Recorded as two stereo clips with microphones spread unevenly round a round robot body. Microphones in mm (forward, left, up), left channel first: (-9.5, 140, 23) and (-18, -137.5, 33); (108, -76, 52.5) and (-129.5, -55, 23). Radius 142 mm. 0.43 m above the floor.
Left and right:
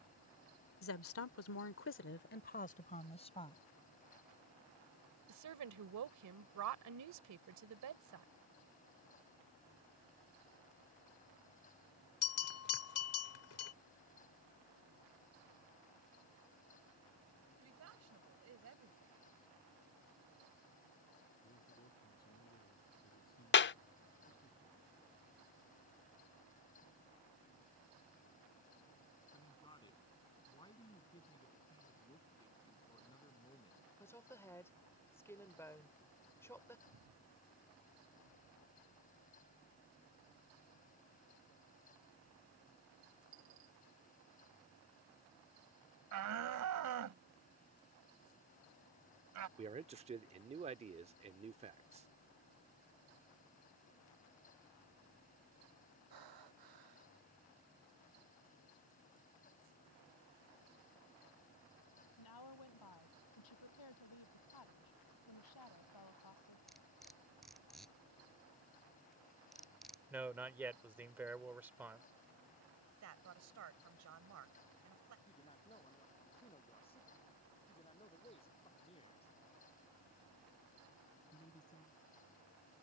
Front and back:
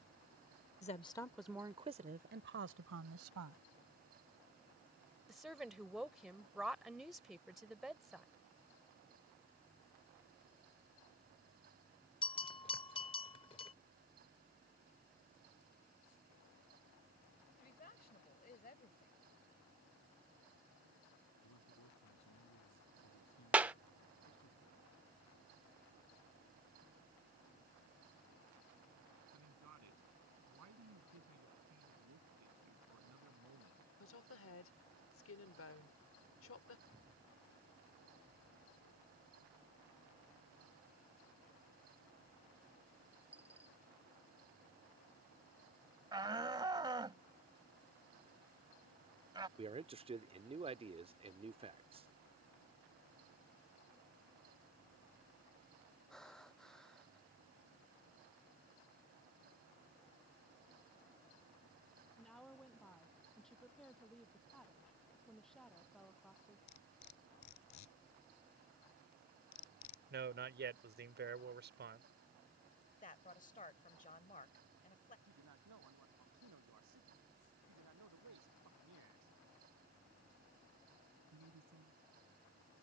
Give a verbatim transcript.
Zeb Stump was more inquisitive and paused upon the spot. The servant who woke him brought a newspaper to the bedside. To be fashionable is everything. Cut off the head, skin and bone. Chop the... We are interested in new ideas and new facts. An hour went by, and she prepared to leave the cottage when the shadow fell across her. No, not yet, was the invariable response. That brought a start from John Mark, and a flat... You do not know on what volcano you are sitting. You do not know the ways of buccaneers. Maybe so.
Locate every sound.
0.8 s a woman speaking: 60° left; by 3.6 s 160° left
5.3 s a woman speaking: 100° right
12.2 s a bell: 65° left
17.6 s a woman speaking: 60° right
21.4 s a man speaking: 30° left
23.5 s a clap: 100° left
29.3 s a man speaking: 165° left
34.0 s a woman speaking: 10° left
36.9 s breathing: 115° right
43.3 s a dropped coin: 100° right
46.1 s a shout: 115° right
49.6 s a man speaking: 150° right
56.1 s breathing: 95° right
62.2 s a woman speaking: 85° left
66.7 s cutlery clinking: straight ahead
70.1 s a man speaking: 175° right
73.0 s a man speaking: 65° right
75.3 s a man speaking: 160° left
81.3 s a woman speaking: 165° left